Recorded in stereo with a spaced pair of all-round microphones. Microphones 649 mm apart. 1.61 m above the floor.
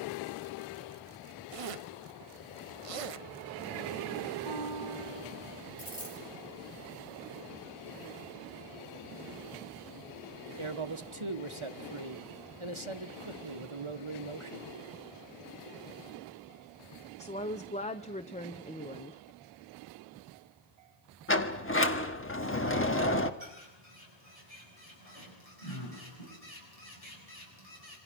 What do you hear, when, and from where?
1.5 s a zipper: 60° right (ahead or behind), 0.5 m
4.5 s a piano: 45° left (ahead or behind), 4 m
5.8 s a dropped coin: 70° left (ahead or behind), 5.5 m
10.6 s a man speaking: 50° right (ahead or behind), 1.2 m
17.2 s a woman speaking: 10° left (ahead or behind), 0.8 m
21.3 s a sliding door: 20° left (ahead or behind), 1.3 m
23.4 s a bird: 65° left (ahead or behind), 7.5 m